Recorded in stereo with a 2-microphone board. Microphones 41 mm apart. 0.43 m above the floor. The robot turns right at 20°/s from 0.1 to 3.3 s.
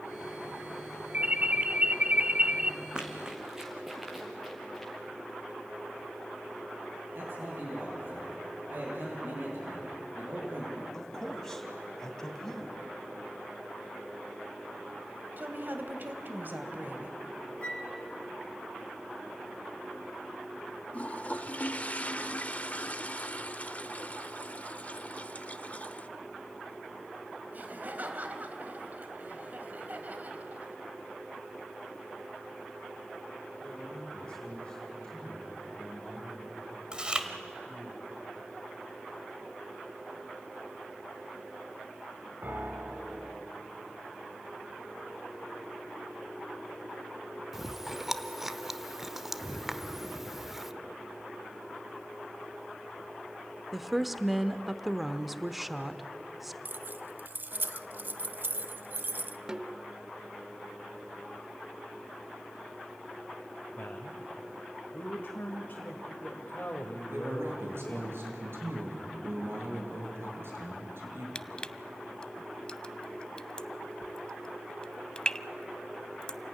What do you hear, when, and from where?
1.1 s an alarm: 95° right, 0.6 m; by 2.7 s 65° right, 0.6 m
3.0 s running footsteps: 20° right (ahead or behind), 2 m; by 4.9 s 5° left (ahead or behind), 4 m
7.2 s a man speaking: 75° right (ahead or behind), 9 m
10.9 s a man speaking: 10° left (ahead or behind), 3.5 m
15.4 s a woman speaking: 50° right (ahead or behind), 2.5 m
17.6 s a flute: 25° left (ahead or behind), 3.5 m
20.9 s a toilet flushing: 35° left (ahead or behind), 0.6 m
27.5 s laughter: 45° right (ahead or behind), 1.9 m
33.6 s a man speaking: 15° left (ahead or behind), 7.5 m
36.9 s chewing: 25° right (ahead or behind), 1.5 m
42.4 s a piano: 60° right (ahead or behind), 2.5 m
47.5 s chewing: 10° right (ahead or behind), 0.7 m
53.7 s a woman speaking: 5° right (ahead or behind), 0.8 m
56.6 s keys jangling: 55° right (ahead or behind), 0.7 m
59.5 s a snare drum: 20° right (ahead or behind), 0.6 m
63.8 s a man speaking: 45° left (ahead or behind), 1.7 m
67.1 s a man speaking: 75° right (ahead or behind), 6.5 m
71.3 s crushing: 25° left (ahead or behind), 0.6 m